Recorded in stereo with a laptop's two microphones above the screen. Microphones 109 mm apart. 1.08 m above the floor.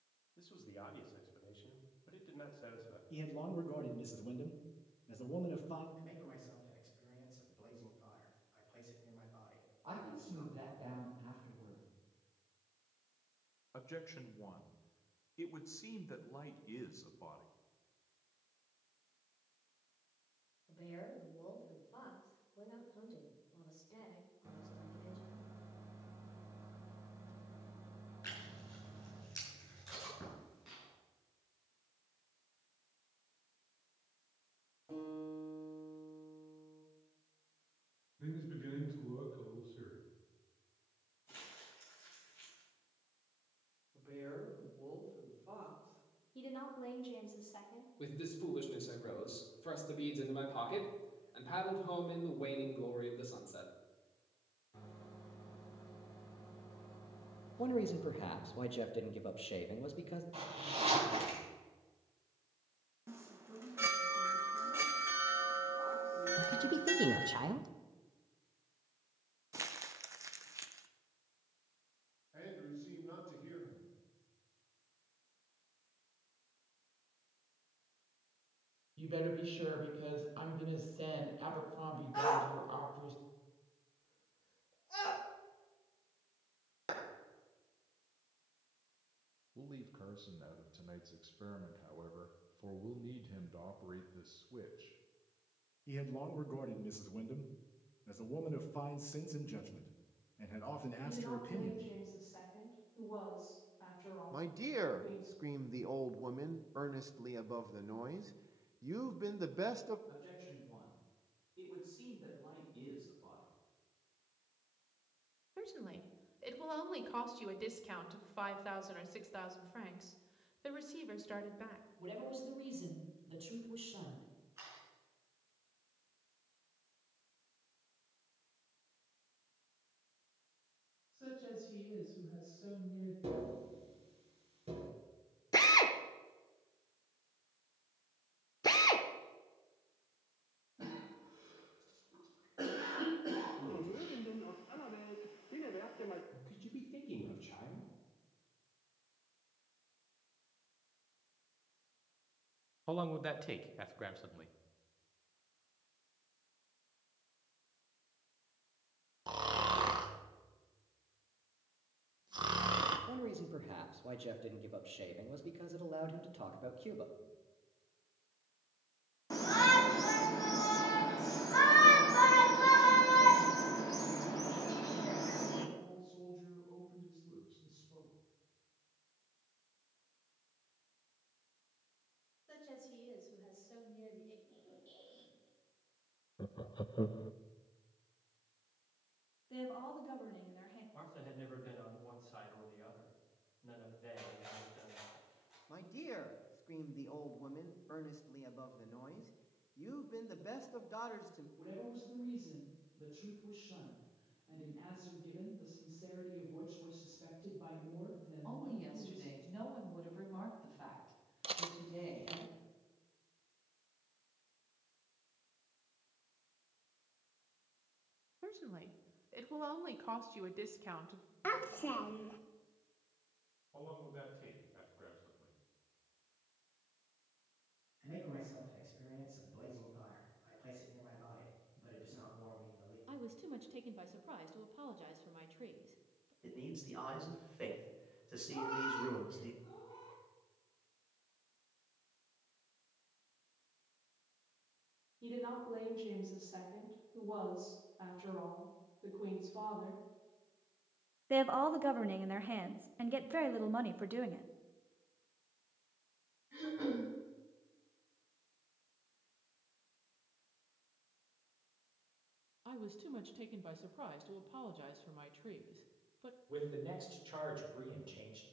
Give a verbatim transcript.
This was the obvious explanation, but it did not satisfy. He had long regarded Missus Wyndham as a woman of fine. I make for myself an experience of blazing fire. I place it near my body. I can smooth that down afterward. Objection one. It would seem that light is a body. A bear, the wolf, and the fox went out hunting, while the stag grazed on the edge of the wood. Things beginning to look a little serious. The bear, the wolf, and the fox. He did not blame James the Second. With this foolishness I rose, thrust the beads into my pocket, and paddled home in the waning glory of the sunset. One reason, perhaps, why Jeff didn't give up shaving was because What could you be thinking of, child? Andrew seemed not to hear him. You better be sure because I'm gonna send Abercrombie down to your office. We'll leave Carson out of tonight's experiment, however, for we'll need him to operate this switch. He had long regarded Missus Wyndham as a woman of fine sense and judgment, and had often asked her opinion. James the Second, who was, after all, my dear, screamed the old woman earnestly above the noise, you've been the best of. Objection one. It would seem that light is a body. Certainly. It will only cost you a discount of five thousand or six thousand francs. The receiver started back. Whatever was the reason, the truth was shunned. Such as he is who has so near. What could you be thinking of, child? How long would that take? Asked Graham suddenly. One reason, perhaps, why Jeff didn't give up shaving was because it allowed him to talk about Cuba. The old soldier opened his lips and spoke. Such as he is who has so near the They have all the governing in their hands. Martha had never been on one side or the other. None of they ever done that. My dear, screamed the old woman earnestly above the noise, you've been the best of daughters to me. Whatever was the reason, the truth was shunned, and an answer given, the sincerity of which was suspected by more than Only one yesterday, person. No one would have remarked the fact. But today, every... Certainly. It will only cost you a discount of... Awesome. How long would that take? Asked Graham suddenly. I make for myself an experience of blazing fire. I place it near my body, but it does not warm me in the least. I was too much taken by surprise to apologize for my trees. It needs the eyes of faith to see in these rooms the... He did not blame James the Second, who was, after all, the Queen's father. They have all the governing in their hands, and get very little money for doing it. I was too much taken by surprise to apologize for my trees, but... With the next charge Brian changed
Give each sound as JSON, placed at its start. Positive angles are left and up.
{"t": 0.4, "sound": "a man speaking", "side_deg": 45, "distance_m": 1.9}
{"t": 3.1, "sound": "a man speaking", "side_deg": 70, "distance_m": 1.5}
{"t": 6.0, "sound": "a man speaking", "side_deg": 0, "distance_m": 6.0}
{"t": 9.8, "sound": "a woman speaking", "side_deg": -55, "distance_m": 4.0}
{"t": 13.7, "sound": "a man speaking", "side_deg": 25, "distance_m": 1.0}
{"t": 20.7, "sound": "a woman speaking", "side_deg": 35, "distance_m": 3.5}
{"t": 24.4, "sound": "a microwave", "side_deg": -25, "distance_m": 1.4}
{"t": 28.2, "sound": "tearing paper", "side_deg": 30, "distance_m": 7.0}
{"t": 29.9, "sound": "cutlery clinking", "side_deg": 0, "distance_m": 7.0}
{"t": 34.9, "sound": "a guitar", "side_deg": -25, "distance_m": 4.0}
{"t": 38.2, "sound": "a man speaking", "side_deg": -10, "distance_m": 7.5}
{"t": 41.3, "sound": "crumpling", "side_deg": 20, "distance_m": 5.5}
{"t": 43.9, "sound": "a woman speaking", "side_deg": -20, "distance_m": 3.5}
{"t": 46.4, "sound": "a woman speaking", "side_deg": 55, "distance_m": 2.5}
{"t": 48.0, "sound": "a man speaking", "side_deg": 60, "distance_m": 2.5}
{"t": 54.7, "sound": "a microwave", "side_deg": 35, "distance_m": 2.5}
{"t": 57.6, "sound": "a man speaking", "side_deg": 65, "distance_m": 1.2}
{"t": 60.3, "sound": "a zipper", "side_deg": -75, "distance_m": 3.5}
{"t": 63.1, "sound": "a chime", "side_deg": -25, "distance_m": 1.1}
{"t": 66.4, "sound": "a woman speaking", "side_deg": -40, "distance_m": 1.0}
{"t": 69.5, "sound": "crumpling", "side_deg": -30, "distance_m": 0.7}
{"t": 72.3, "sound": "a man speaking", "side_deg": -25, "distance_m": 6.0}
{"t": 79.0, "sound": "a woman speaking", "side_deg": -70, "distance_m": 4.0}
{"t": 82.1, "sound": "a shout", "side_deg": 45, "distance_m": 1.5}
{"t": 86.9, "sound": "a clap", "side_deg": -85, "distance_m": 3.0}
{"t": 89.5, "sound": "a man speaking", "side_deg": -40, "distance_m": 1.0}
{"t": 95.9, "sound": "a man speaking", "side_deg": 20, "distance_m": 1.1}
{"t": 101.0, "sound": "a woman speaking", "side_deg": 30, "distance_m": 4.0}
{"t": 104.3, "sound": "a man speaking", "side_deg": -30, "distance_m": 0.6}
{"t": 110.1, "sound": "a man speaking", "side_deg": -40, "distance_m": 5.0}
{"t": 115.6, "sound": "a woman speaking", "side_deg": 0, "distance_m": 1.9}
{"t": 122.0, "sound": "a woman speaking", "side_deg": -70, "distance_m": 4.0}
{"t": 124.6, "sound": "a camera shutter", "side_deg": -25, "distance_m": 4.0}
{"t": 131.1, "sound": "a woman speaking", "side_deg": -20, "distance_m": 6.0}
{"t": 133.2, "sound": "tapping", "side_deg": -70, "distance_m": 2.5}
{"t": 135.5, "sound": "a drill", "side_deg": 35, "distance_m": 1.0}
{"t": 140.8, "sound": "a cough", "side_deg": -35, "distance_m": 6.5}
{"t": 143.7, "sound": "a man speaking", "side_deg": 55, "distance_m": 0.8}
{"t": 146.3, "sound": "a woman speaking", "side_deg": 75, "distance_m": 2.0}
{"t": 152.9, "sound": "a man speaking", "side_deg": -5, "distance_m": 0.9}
{"t": 159.3, "sound": "snoring", "side_deg": -45, "distance_m": 0.9}
{"t": 163.1, "sound": "a man speaking", "side_deg": -70, "distance_m": 1.6}
{"t": 169.3, "sound": "a shout", "side_deg": 35, "distance_m": 2.0}
{"t": 175.8, "sound": "a man speaking", "side_deg": 5, "distance_m": 7.0}
{"t": 182.5, "sound": "a woman speaking", "side_deg": 10, "distance_m": 5.0}
{"t": 184.4, "sound": "a squeak", "side_deg": 15, "distance_m": 6.5}
{"t": 186.4, "sound": "laughter", "side_deg": 45, "distance_m": 0.7}
{"t": 189.5, "sound": "a woman speaking", "side_deg": 45, "distance_m": 2.5}
{"t": 190.9, "sound": "a man speaking", "side_deg": 20, "distance_m": 6.5}
{"t": 194.2, "sound": "cutlery clinking", "side_deg": -5, "distance_m": 4.5}
{"t": 195.7, "sound": "a man speaking", "side_deg": 30, "distance_m": 1.6}
{"t": 201.6, "sound": "a woman speaking", "side_deg": -30, "distance_m": 3.5}
{"t": 208.4, "sound": "a woman speaking", "side_deg": 0, "distance_m": 6.5}
{"t": 211.4, "sound": "cutlery clinking", "side_deg": -60, "distance_m": 0.6}
{"t": 218.4, "sound": "a woman speaking", "side_deg": -25, "distance_m": 0.7}
{"t": 221.4, "sound": "a child speaking", "side_deg": 20, "distance_m": 1.3}
{"t": 223.7, "sound": "a man speaking", "side_deg": -20, "distance_m": 7.0}
{"t": 228.0, "sound": "a man speaking", "side_deg": -25, "distance_m": 7.5}
{"t": 233.1, "sound": "a woman speaking", "side_deg": -80, "distance_m": 1.4}
{"t": 236.4, "sound": "a man speaking", "side_deg": -10, "distance_m": 3.5}
{"t": 238.5, "sound": "a cat meowing", "side_deg": 50, "distance_m": 2.0}
{"t": 245.2, "sound": "a woman speaking", "side_deg": -45, "distance_m": 2.5}
{"t": 251.3, "sound": "a woman speaking", "side_deg": -15, "distance_m": 1.0}
{"t": 256.5, "sound": "throat clearing", "side_deg": -20, "distance_m": 7.0}
{"t": 262.6, "sound": "a woman speaking", "side_deg": -65, "distance_m": 1.0}
{"t": 266.5, "sound": "a man speaking", "side_deg": -50, "distance_m": 3.0}